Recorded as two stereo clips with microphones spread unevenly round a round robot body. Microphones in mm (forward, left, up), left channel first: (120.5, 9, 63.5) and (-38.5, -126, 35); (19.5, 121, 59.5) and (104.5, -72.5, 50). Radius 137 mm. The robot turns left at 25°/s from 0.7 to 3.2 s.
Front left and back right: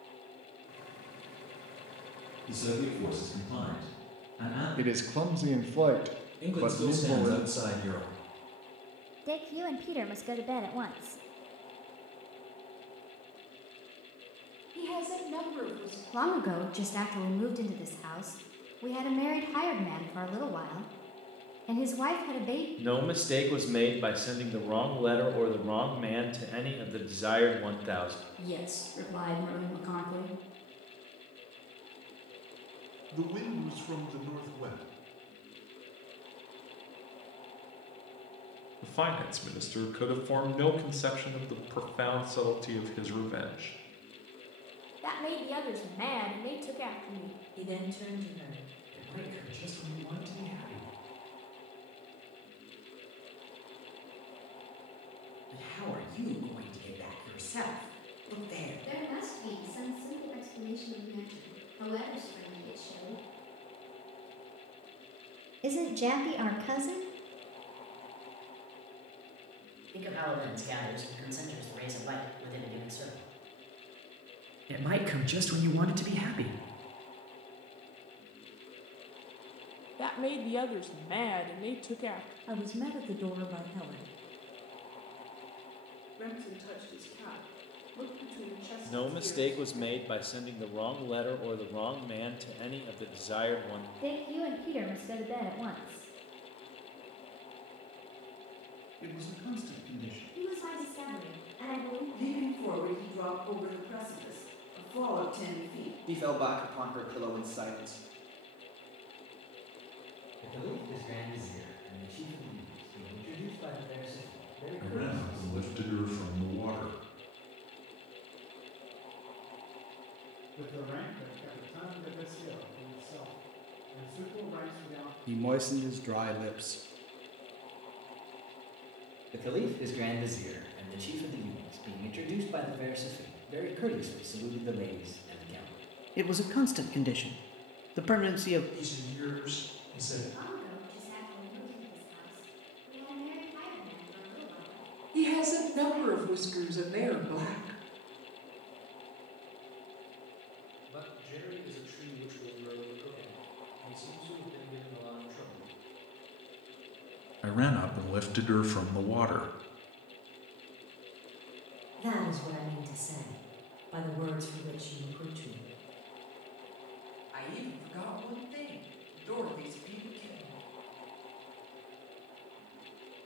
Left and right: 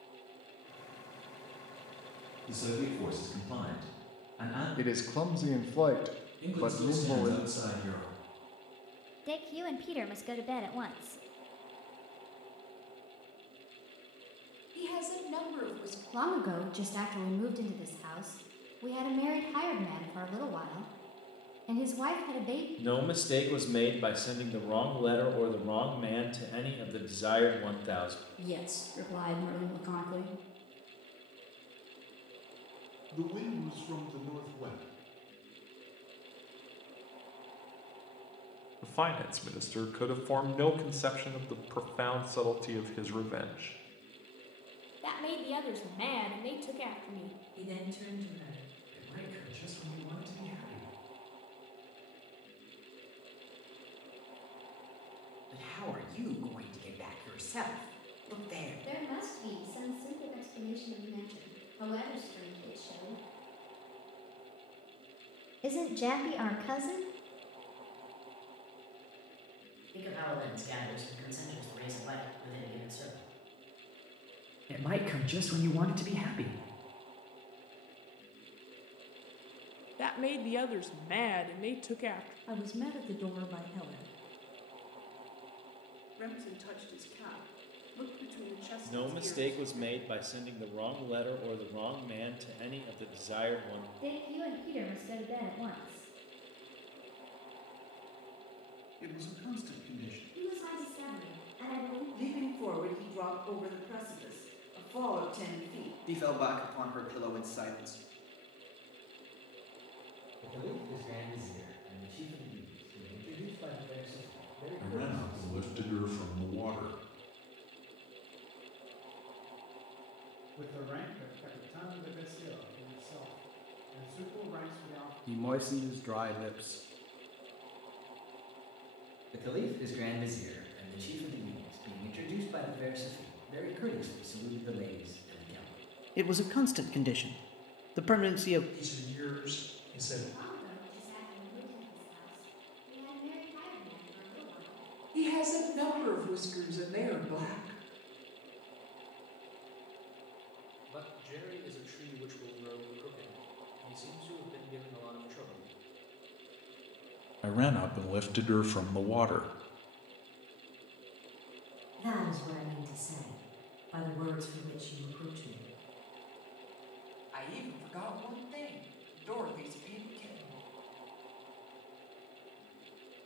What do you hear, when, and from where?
2.5 s a man speaking: 40° left, 4.5 m; by 4.7 s 20° left, 4.5 m
4.8 s a man speaking: straight behind, 0.7 m
6.4 s a man speaking: 60° right, 2 m
9.3 s a woman speaking: 150° right, 0.6 m
14.8 s a woman speaking: 130° left, 1.4 m
16.1 s a woman speaking: 35° right, 1.0 m
22.8 s a man speaking: 160° left, 1.0 m
28.4 s a woman speaking: 70° left, 1.0 m
33.1 s a man speaking: 140° right, 1.8 m
38.8 s a man speaking: 35° left, 1.1 m
45.0 s a woman speaking: 115° left, 1.0 m
47.6 s a woman speaking: 30° right, 4 m
48.9 s a man speaking: 80° right, 5.5 m
55.5 s a woman speaking: 20° left, 2.5 m
58.9 s a woman speaking: 55° left, 4 m
65.6 s a woman speaking: 160° right, 1.1 m
69.9 s a man speaking: 100° right, 4 m
74.7 s a man speaking: 150° right, 1.1 m
80.0 s a woman speaking: 105° left, 0.5 m
82.5 s a woman speaking: 155° right, 0.9 m
86.2 s a woman speaking: 95° left, 1.5 m
88.8 s a man speaking: 25° right, 0.8 m
94.0 s a woman speaking: 70° right, 1.1 m
99.0 s a man speaking: 80° left, 2.5 m
100.3 s a woman speaking: 20° right, 3.5 m
102.1 s a woman speaking: 30° left, 3.5 m
106.1 s a man speaking: 160° left, 1.3 m
110.4 s a man speaking: straight ahead, 2.5 m
114.8 s a man speaking: 60° left, 2 m
120.6 s a man speaking: 5° right, 3.5 m
125.3 s a man speaking: 145° right, 0.7 m
129.3 s a man speaking: 95° right, 2.0 m
136.2 s a man speaking: 80° left, 0.6 m
138.7 s a woman speaking: 45° left, 5 m
140.3 s a woman speaking: 115° right, 4 m
145.1 s a woman speaking: 110° right, 2.0 m
150.9 s a man speaking: 20° left, 2 m
157.4 s a man speaking: 55° left, 0.8 m
162.0 s a woman speaking: 85° right, 4 m
167.3 s a woman speaking: 25° left, 4.5 m